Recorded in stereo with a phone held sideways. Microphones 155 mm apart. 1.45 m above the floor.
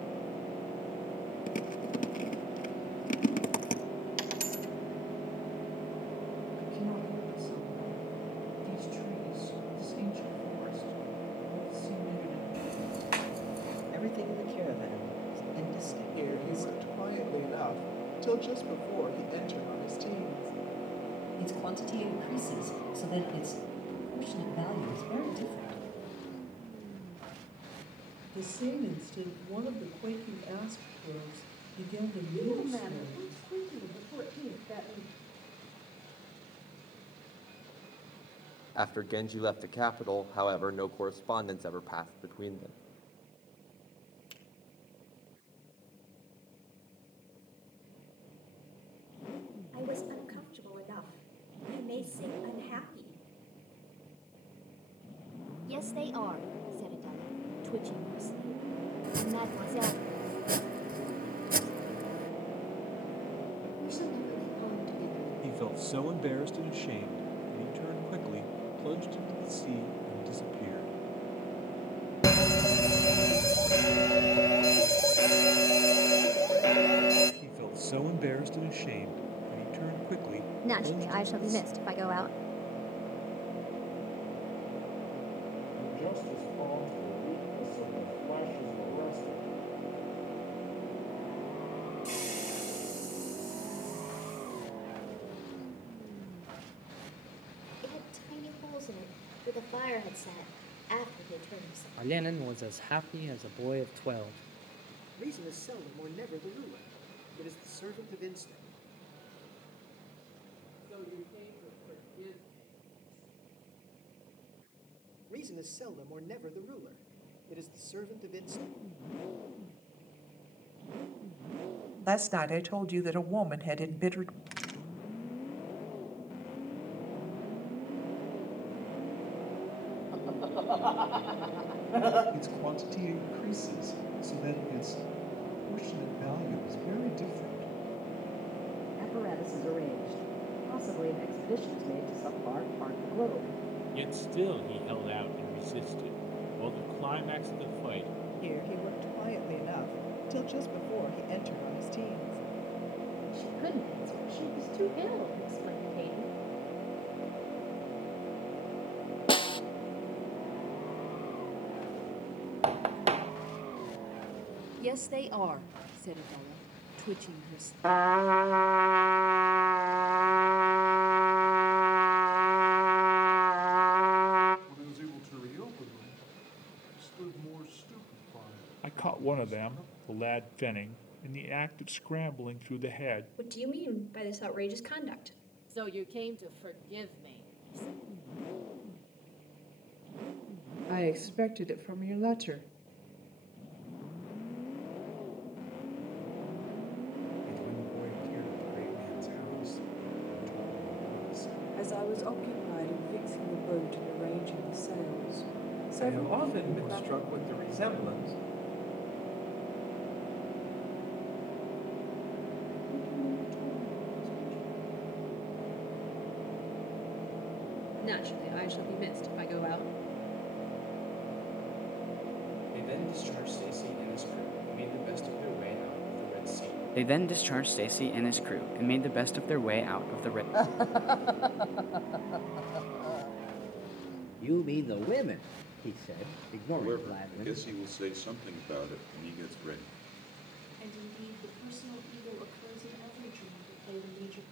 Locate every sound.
1.5 s chewing: 60° left (ahead or behind), 0.9 m
4.2 s a dropped coin: 65° right (ahead or behind), 2 m
6.6 s a woman speaking: 75° right (ahead or behind), 9 m
12.5 s ticking: 85° right, 5.5 m
13.9 s a man speaking: 55° right (ahead or behind), 3 m
16.1 s a woman speaking: 30° left (ahead or behind), 4.5 m
21.4 s a man speaking: 30° left (ahead or behind), 8 m
28.3 s a woman speaking: 60° right (ahead or behind), 3 m
32.3 s a woman speaking: 10° right (ahead or behind), 4 m
38.8 s a man speaking: 25° left (ahead or behind), 0.9 m
44.3 s a finger snap: 30° left (ahead or behind), 2.5 m
49.7 s a woman speaking: 85° right, 6 m
55.7 s a woman speaking: 40° right (ahead or behind), 1.0 m
59.0 s chopping: 65° right (ahead or behind), 0.7 m
63.8 s a woman speaking: 65° left (ahead or behind), 5.5 m
65.4 s a man speaking: 35° right (ahead or behind), 1.1 m
72.2 s a fire alarm: 20° left (ahead or behind), 1.1 m
77.4 s a man speaking: 80° right, 0.8 m
80.6 s a woman speaking: 20° right (ahead or behind), 0.8 m
85.7 s a man speaking: 60° left (ahead or behind), 3 m
92.0 s a hiss: 50° left (ahead or behind), 6 m
97.8 s a woman speaking: 55° left (ahead or behind), 4.5 m
102.0 s a man speaking: 65° right (ahead or behind), 0.7 m
105.2 s a man speaking: 80° right, 2.5 m
110.8 s a woman speaking: 30° right (ahead or behind), 4.5 m
115.3 s a man speaking: 55° right (ahead or behind), 2.5 m
122.1 s a woman speaking: 15° right (ahead or behind), 1.4 m
124.5 s a crack: centre (ahead or behind), 3 m
130.1 s laughter: 10° right (ahead or behind), 9 m
132.3 s a man speaking: 70° right (ahead or behind), 7.5 m
139.0 s a man speaking: 10° right (ahead or behind), 2.5 m
143.9 s a man speaking: 45° right (ahead or behind), 1.1 m
148.4 s a woman speaking: 50° left (ahead or behind), 0.7 m
153.3 s a woman speaking: 65° right (ahead or behind), 1.7 m
159.3 s a snare drum: 35° left (ahead or behind), 0.6 m
162.6 s knocking: 40° right (ahead or behind), 0.5 m
164.8 s a woman speaking: 60° right (ahead or behind), 1.1 m
167.8 s a trumpet: 15° right (ahead or behind), 1.1 m
174.7 s a man speaking: 5° right (ahead or behind), 4.5 m
178.8 s a man speaking: 55° left (ahead or behind), 0.6 m
183.4 s a woman speaking: 90° left, 2.5 m
185.7 s a woman speaking: 35° right (ahead or behind), 1.5 m
190.9 s a woman speaking: 75° right (ahead or behind), 1.4 m
197.5 s a man speaking: 75° left (ahead or behind), 4 m
201.8 s a woman speaking: 15° left (ahead or behind), 3 m
206.0 s a man speaking: 70° right (ahead or behind), 4 m
212.9 s a man speaking: 80° left, 4.5 m
218.0 s a woman speaking: 85° left, 2 m
222.7 s a man speaking: 85° right, 7.5 m
226.9 s a man speaking: 10° left (ahead or behind), 0.6 m
230.5 s laughter: 25° left (ahead or behind), 1.3 m
234.4 s a man speaking: 70° left (ahead or behind), 0.9 m
236.7 s a man speaking: 70° right (ahead or behind), 3 m
240.8 s a woman speaking: 60° right (ahead or behind), 4.5 m